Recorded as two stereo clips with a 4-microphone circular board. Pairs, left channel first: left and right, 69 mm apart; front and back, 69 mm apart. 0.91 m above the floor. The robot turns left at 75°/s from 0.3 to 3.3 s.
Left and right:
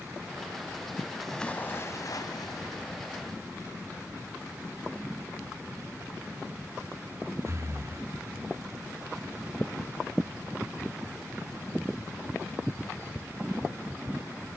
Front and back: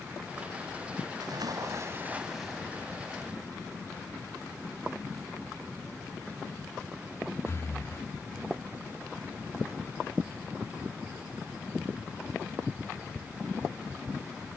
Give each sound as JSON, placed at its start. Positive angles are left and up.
{"t": 1.2, "sound": "a splash", "azimuth_deg": 180, "distance_m": 1.7}
{"t": 7.5, "sound": "breathing", "azimuth_deg": -50, "distance_m": 1.9}